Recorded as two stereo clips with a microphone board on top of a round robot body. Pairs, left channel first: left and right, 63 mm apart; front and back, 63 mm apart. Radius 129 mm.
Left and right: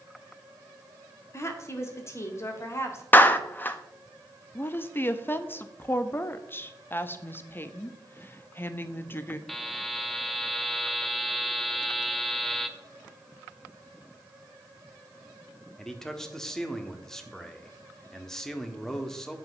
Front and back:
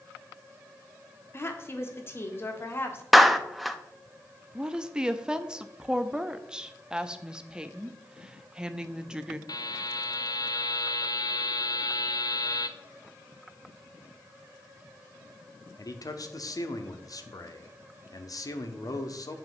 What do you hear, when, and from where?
1.3 s a woman speaking: 50° left, 1.7 m
3.1 s a clap: 90° left, 0.9 m
4.5 s a woman speaking: 110° left, 0.9 m
9.5 s a buzzer: 5° left, 0.8 m
15.8 s a man speaking: 10° left, 1.3 m